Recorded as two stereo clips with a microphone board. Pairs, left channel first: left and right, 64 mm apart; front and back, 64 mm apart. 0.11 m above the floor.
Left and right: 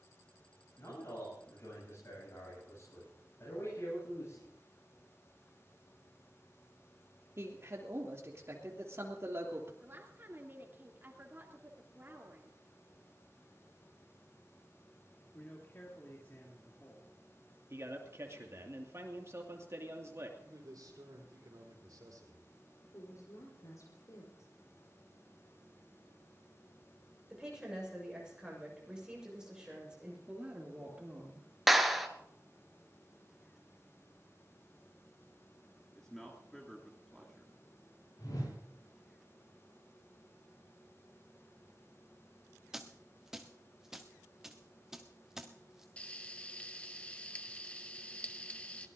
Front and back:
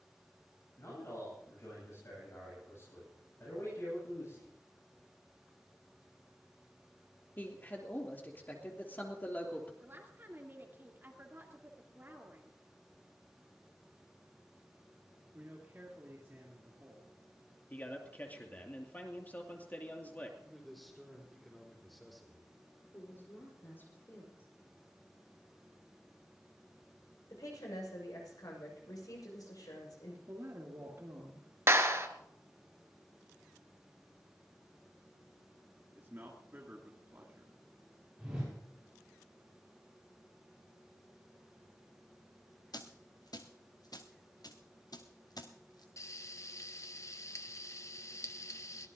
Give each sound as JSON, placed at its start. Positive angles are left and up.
{"t": 0.8, "sound": "a man speaking", "azimuth_deg": 45, "distance_m": 10.0}
{"t": 7.4, "sound": "a man speaking", "azimuth_deg": -55, "distance_m": 3.0}
{"t": 9.8, "sound": "a woman speaking", "azimuth_deg": -135, "distance_m": 2.5}
{"t": 15.3, "sound": "a man speaking", "azimuth_deg": 130, "distance_m": 2.5}
{"t": 17.7, "sound": "a man speaking", "azimuth_deg": -60, "distance_m": 2.5}
{"t": 20.4, "sound": "a man speaking", "azimuth_deg": -90, "distance_m": 4.5}
{"t": 22.9, "sound": "a woman speaking", "azimuth_deg": 55, "distance_m": 5.5}
{"t": 27.3, "sound": "a woman speaking", "azimuth_deg": -15, "distance_m": 6.5}
{"t": 30.3, "sound": "a woman speaking", "azimuth_deg": -155, "distance_m": 2.5}
{"t": 31.7, "sound": "a clap", "azimuth_deg": 180, "distance_m": 1.2}
{"t": 36.0, "sound": "a man speaking", "azimuth_deg": 165, "distance_m": 1.9}
{"t": 38.2, "sound": "a whoosh", "azimuth_deg": 100, "distance_m": 7.5}
{"t": 42.7, "sound": "a dropped coin", "azimuth_deg": -10, "distance_m": 1.3}
{"t": 46.0, "sound": "frying", "azimuth_deg": 20, "distance_m": 0.9}